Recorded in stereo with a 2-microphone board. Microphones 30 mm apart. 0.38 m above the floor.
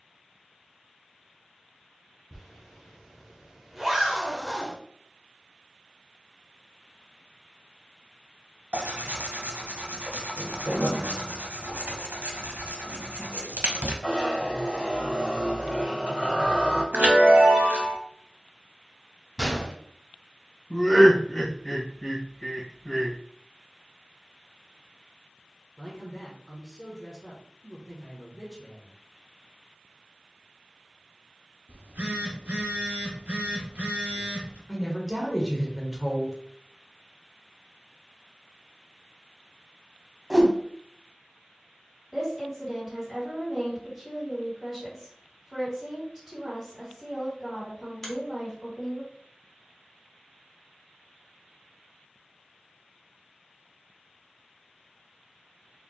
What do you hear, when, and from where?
2.3 s a zipper: 10° right (ahead or behind), 0.7 m
8.7 s tearing paper: 80° right, 0.7 m
14.0 s a zipper: 20° right (ahead or behind), 1.8 m
16.9 s a chime: 80° right, 0.8 m
19.4 s a gunshot: 10° right (ahead or behind), 1.2 m
20.7 s laughter: 25° left (ahead or behind), 1.4 m
25.8 s a man speaking: 15° left (ahead or behind), 1.1 m
31.7 s a phone buzzing: 65° right (ahead or behind), 1.6 m
34.7 s a woman speaking: 5° left (ahead or behind), 1.2 m
40.3 s a whoosh: 20° right (ahead or behind), 0.6 m
42.1 s a woman speaking: 10° right (ahead or behind), 2 m
48.0 s a finger snap: 15° left (ahead or behind), 1.4 m